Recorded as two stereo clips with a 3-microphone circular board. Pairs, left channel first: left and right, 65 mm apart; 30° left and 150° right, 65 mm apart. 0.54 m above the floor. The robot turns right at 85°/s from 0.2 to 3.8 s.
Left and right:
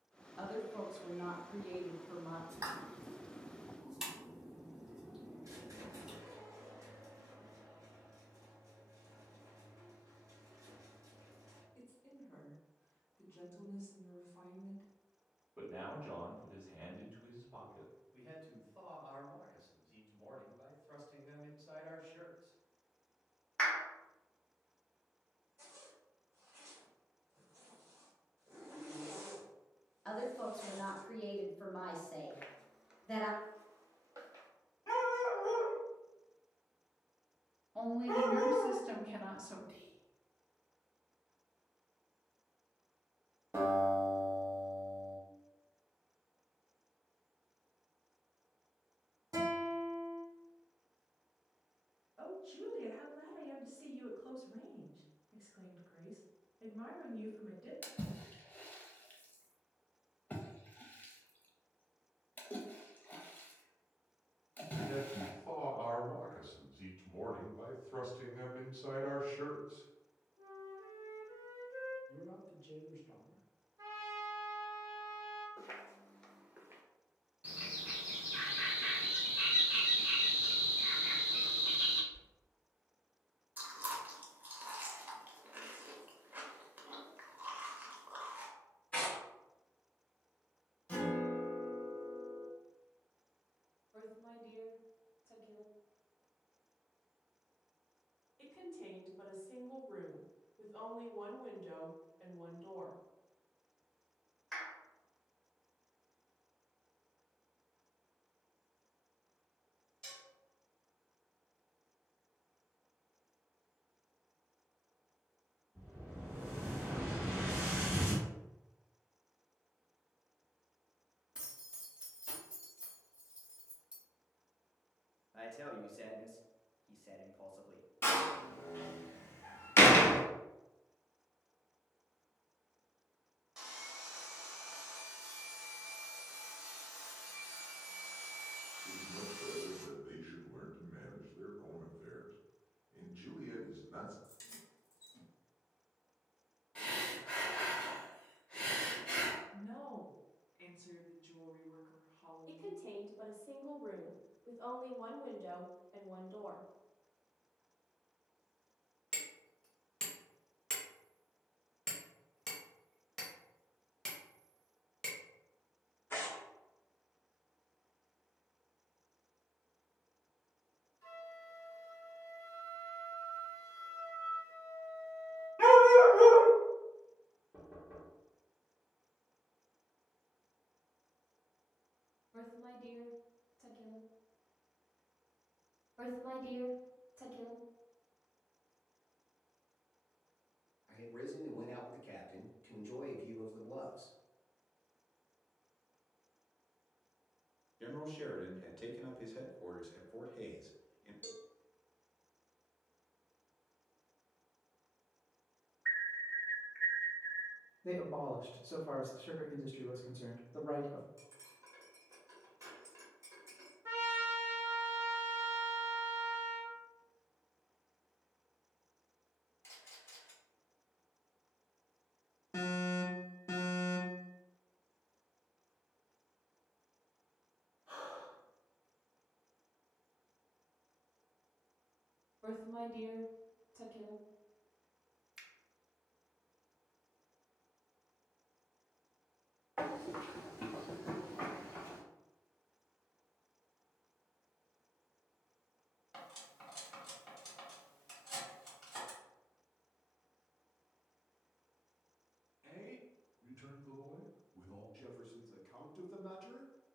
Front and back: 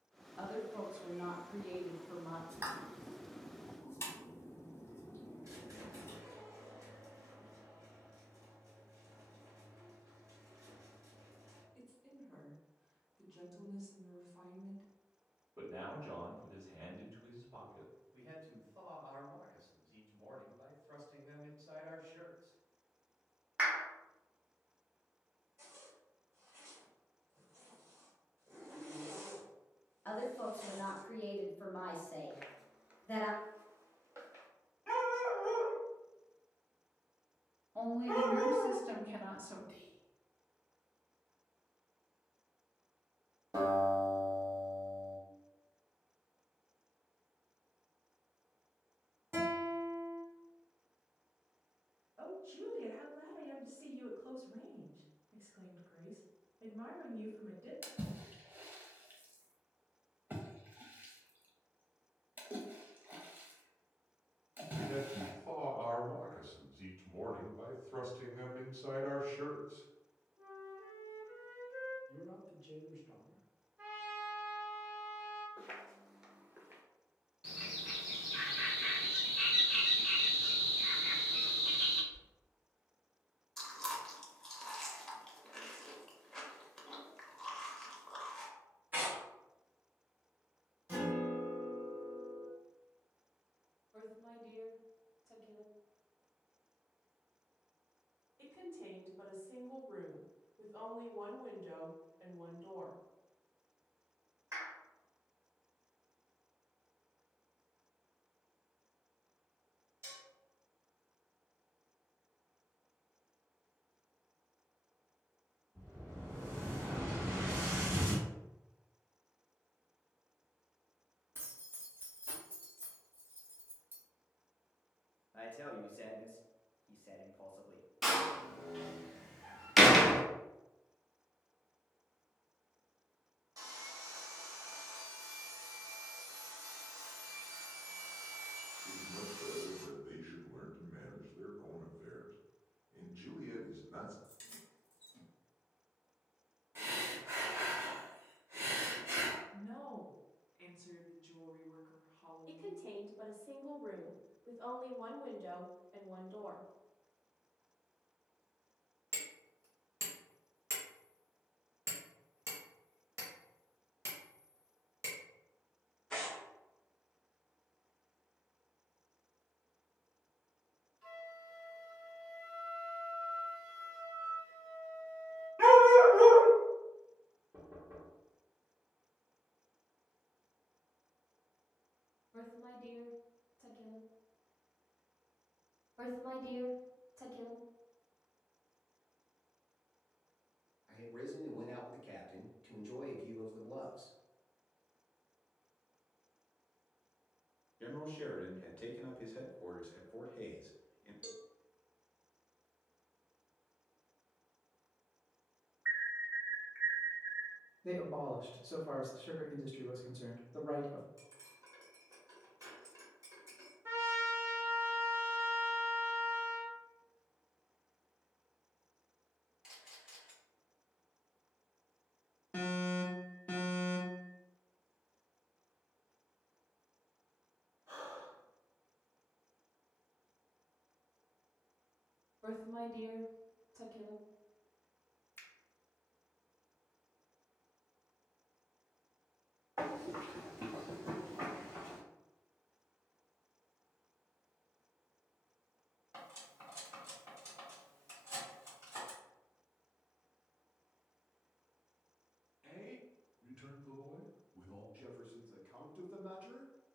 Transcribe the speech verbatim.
Other folks were not created for matzah. It's in her, the gentleness and the refinement. But now John put his hand into his pocket. We had to thaw our moccasins each morning by thrusting them inside our shirts. Other folks were not created for my sake. That I... Only the nervous system cannot so deep. Oh, Julia, how glad I am to see you at close range, exclaimed Grace, admiring you from a distance. We had to thaw our moccasins each morning by thrusting them inside our shirts. You're not the jailer's daughter. My dear, it contained but a single room, with only one window and one door. I tell you, Sadness, he said impulsively. It's much better that they should learn to manage their own affairs. And Julia is not... No, answered the jewelry worker hollowly. It contained but a single room, with only one window and one door. Earth, my dear, to kill. Earth, my dear, to kill. I had risen and went out with the captain to enjoy a view of the bluffs. General Sheridan had taken up his headquarters at Fort Hays. In They abolished, so far as the sugar industry was concerned, the right of... Earth, my dear, to kill. Hey, returned the boy, with all Jefferson's account of the matter.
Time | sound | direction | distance
0.4 | a woman speaking | 165° left | 0.6 m
2.5 | a pop | 120° right | 0.6 m
5.4 | a squeak | 120° right | 1.1 m
11.8 | a woman speaking | 125° left | 1.2 m
15.6 | a man speaking | 155° right | 1.4 m
18.1 | a man speaking | 175° right | 1.8 m
23.6 | a clap | 155° left | 0.8 m
25.6 | a zipper | 125° right | 1.6 m
30.1 | a woman speaking | 30° left | 0.8 m
32.3 | footsteps | 95° left | 0.5 m
34.9 | a dog barking | 105° left | 1.0 m
37.8 | a woman speaking | 160° right | 0.9 m
39.7 | whispering | 40° right | 1.0 m
43.5 | a guitar | 145° right | 1.0 m
49.3 | a guitar | 95° right | 1.1 m
52.2 | a woman speaking | 175° right | 1.4 m
57.8 | a splash | 155° left | 0.6 m
64.7 | a man speaking | 160° right | 1.5 m
70.4 | a flute | 115° right | 0.8 m
72.1 | a man speaking | 130° left | 1.8 m
73.8 | a trumpet | 90° right | 1.4 m
75.6 | footsteps | 95° left | 0.9 m
77.4 | a bird | 95° right | 1.4 m
82.1 | a whoosh | 120° left | 1.3 m
83.6 | chewing | 50° right | 0.6 m
88.9 | tearing paper | 155° left | 1.3 m
90.9 | a guitar | 150° left | 1.7 m
93.9 | a woman speaking | 120° left | 1.3 m
98.4 | a woman speaking | 170° left | 1.7 m
104.5 | a clap | 175° left | 1.5 m
110.0 | dishes clattering | 170° left | 1.7 m
115.8 | an explosion | 160° right | 1.8 m
121.3 | keys jangling | 155° right | 0.8 m
125.3 | a man speaking | 10° left | 0.7 m
128.0 | a door slam | 120° left | 0.6 m
133.6 | sawing | 170° right | 0.8 m
138.8 | a man speaking | 150° right | 0.9 m
144.2 | keys jangling | 100° left | 0.9 m
146.8 | breathing | 165° left | 0.7 m
149.5 | a woman speaking | 95° left | 0.7 m
152.5 | a woman speaking | 110° right | 1.4 m
159.1 | hammering | 170° left | 0.9 m
166.1 | tearing paper | 90° left | 0.8 m
171.0 | a flute | 130° left | 1.1 m
175.6 | a dog barking | 150° left | 1.5 m
177.5 | knocking | 150° right | 1.2 m
182.3 | a woman speaking | 20° left | 1.3 m
186.0 | a woman speaking | 155° right | 2.0 m
190.9 | a man speaking | 135° left | 1.5 m
197.8 | a man speaking | 15° left | 0.7 m
201.2 | a cowbell | 145° left | 0.5 m
205.8 | an alarm | 165° left | 0.7 m
207.8 | a man speaking | 115° left | 0.7 m
211.2 | cutlery clinking | 125° right | 0.9 m
213.8 | a trumpet | 120° right | 0.7 m
219.6 | a camera shutter | 135° left | 1.1 m
222.5 | an alarm | 90° left | 0.6 m
227.9 | breathing | 155° right | 1.2 m
232.4 | a woman speaking | 155° right | 2.0 m
235.4 | a finger snap | 5° right | 0.5 m
239.8 | running footsteps | 165° right | 1.8 m
246.1 | cutlery clinking | 175° left | 1.5 m
252.6 | a man speaking | 85° right | 1.3 m
254.9 | a man speaking | 170° left | 0.7 m